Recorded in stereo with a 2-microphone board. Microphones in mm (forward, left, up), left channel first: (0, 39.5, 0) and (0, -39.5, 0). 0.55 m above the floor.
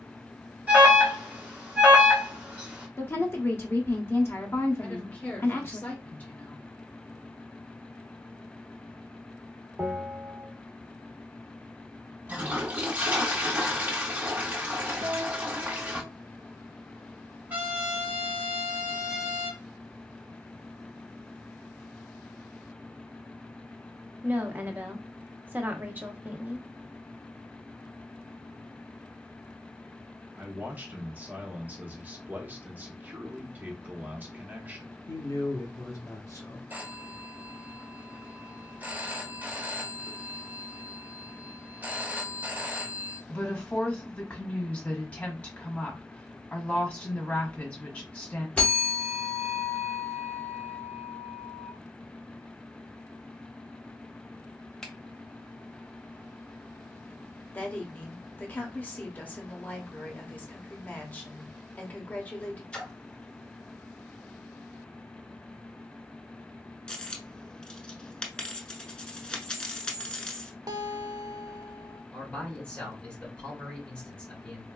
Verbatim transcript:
But Kenneth agreed to repaint the entire barn for me. I never cared and for actually, excitement, you know. No, Annabelle, said Aunt Rachel faintly. I watched him in silence as he spliced and securely taped the last connection. He knew it was not so. But a fourth of the canoes that attempt to come up are lost in the rapids which extend. That evening, the Count received us in the library of his country mansion and congratulated. Our body itself is the palmary instance of the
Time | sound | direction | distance
0.7 | an alarm | 20° right (ahead or behind) | 2 m
3.0 | a woman speaking | 30° left (ahead or behind) | 0.6 m
4.8 | a woman speaking | 20° left (ahead or behind) | 1.0 m
9.8 | a bell | 20° right (ahead or behind) | 0.9 m
12.3 | a toilet flushing | 25° right (ahead or behind) | 1.1 m
15.0 | a guitar | 60° right (ahead or behind) | 0.8 m
17.5 | a trumpet | 20° right (ahead or behind) | 1.2 m
24.2 | a woman speaking | 25° right (ahead or behind) | 0.6 m
30.4 | a man speaking | 25° right (ahead or behind) | 0.8 m
35.1 | a man speaking | 45° left (ahead or behind) | 0.9 m
36.7 | a phone ringing | 25° right (ahead or behind) | 1.4 m
43.3 | a woman speaking | 20° left (ahead or behind) | 1.5 m
48.6 | a bell | 15° left (ahead or behind) | 1.5 m
54.8 | a finger snap | 10° left (ahead or behind) | 0.8 m
57.5 | a woman speaking | 20° left (ahead or behind) | 0.9 m
62.7 | a splash | 15° left (ahead or behind) | 1.0 m
66.9 | a dropped coin | 15° left (ahead or behind) | 0.7 m
70.7 | a guitar | 50° right (ahead or behind) | 0.5 m
72.1 | a man speaking | 20° left (ahead or behind) | 1.4 m